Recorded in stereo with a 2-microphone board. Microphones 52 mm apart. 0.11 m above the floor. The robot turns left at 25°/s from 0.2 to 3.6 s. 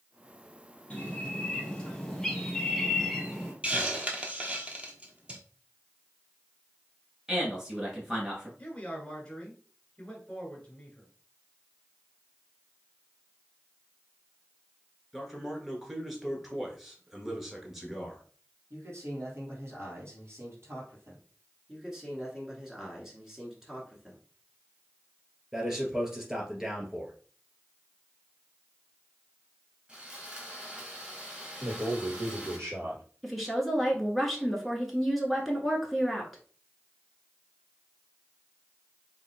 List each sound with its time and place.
0.9 s a bird: 45° left, 2.5 m; by 3.5 s 20° right, 2.5 m
3.6 s a hiss: 25° right (ahead or behind), 1.0 m
7.3 s a man speaking: 10° right (ahead or behind), 1.9 m
8.6 s a man speaking: 20° left (ahead or behind), 1.5 m
15.1 s a man speaking: 5° right (ahead or behind), 1.3 m
18.7 s a man speaking: 55° right (ahead or behind), 2.5 m
21.7 s a man speaking: 10° right (ahead or behind), 1.4 m
25.5 s a man speaking: 10° right (ahead or behind), 2.5 m
29.9 s sawing: 20° right (ahead or behind), 2.5 m
31.6 s a man speaking: 55° right (ahead or behind), 2.5 m
33.2 s a woman speaking: centre (ahead or behind), 1.1 m